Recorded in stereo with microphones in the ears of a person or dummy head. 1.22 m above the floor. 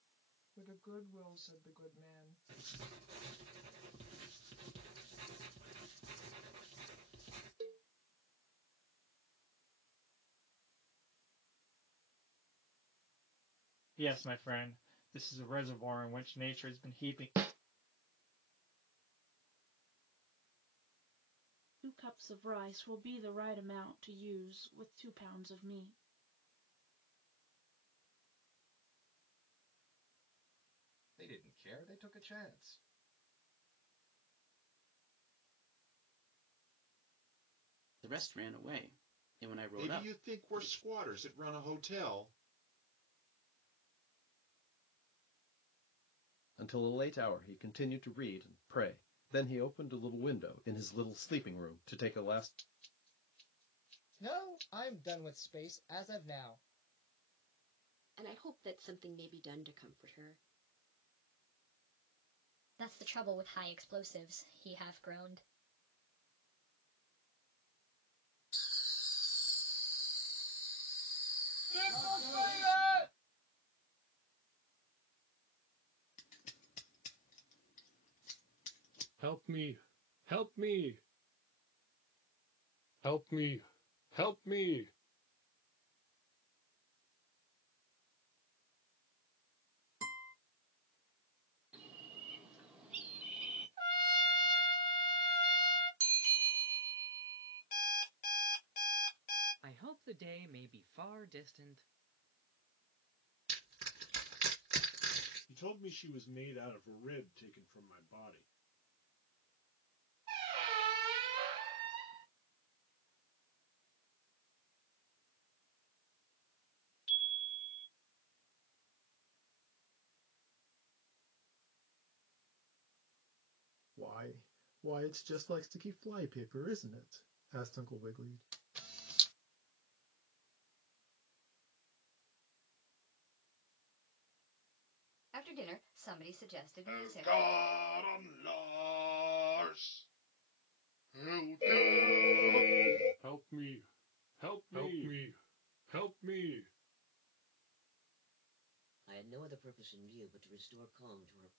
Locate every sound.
0.6 s a woman speaking: centre (ahead or behind), 2.0 m
2.5 s writing: 40° right (ahead or behind), 1.2 m
7.6 s a cowbell: 35° right (ahead or behind), 0.8 m
14.0 s a man speaking: 10° left (ahead or behind), 1.0 m
17.4 s a snare drum: 20° right (ahead or behind), 0.6 m
21.8 s a woman speaking: 60° right (ahead or behind), 1.5 m
31.2 s a man speaking: 5° right (ahead or behind), 2 m
38.0 s a man speaking: 30° right (ahead or behind), 0.9 m
39.8 s a man speaking: 45° right (ahead or behind), 1.0 m
46.6 s a man speaking: 55° left (ahead or behind), 0.6 m
52.6 s scissors: 5° left (ahead or behind), 1.2 m
54.2 s a woman speaking: 15° left (ahead or behind), 0.7 m
58.2 s a woman speaking: 25° right (ahead or behind), 0.9 m
62.8 s a woman speaking: 65° right (ahead or behind), 1.2 m
68.5 s laughter: 65° left (ahead or behind), 1.3 m
71.7 s a shout: 35° right (ahead or behind), 1.7 m
76.2 s scissors: 30° left (ahead or behind), 0.6 m
79.2 s a man speaking: 55° right (ahead or behind), 0.5 m
83.0 s a man speaking: 20° left (ahead or behind), 0.5 m
90.0 s a guitar: 75° right (ahead or behind), 1.8 m
91.7 s a bird: 10° right (ahead or behind), 0.9 m
93.8 s a trumpet: 40° right (ahead or behind), 1.7 m
96.0 s a bell: 70° right (ahead or behind), 2.0 m
97.7 s an alarm clock: 45° left (ahead or behind), 0.8 m
99.6 s a man speaking: 60° right (ahead or behind), 0.7 m
103.5 s crushing: 40° right (ahead or behind), 1.8 m
105.5 s a man speaking: 80° left, 0.8 m
110.3 s a squeak: 35° right (ahead or behind), 0.5 m
117.1 s a chime: centre (ahead or behind), 2 m
124.0 s a man speaking: 80° right, 0.8 m
128.5 s a camera shutter: 5° right (ahead or behind), 0.8 m
135.3 s a woman speaking: 5° right (ahead or behind), 1.8 m
136.9 s singing: 50° left (ahead or behind), 0.9 m
141.6 s an alarm: 25° left (ahead or behind), 0.5 m
143.2 s a man speaking: 15° left (ahead or behind), 1.0 m
144.7 s a man speaking: 70° right (ahead or behind), 1.2 m
149.1 s a man speaking: 50° right (ahead or behind), 1.6 m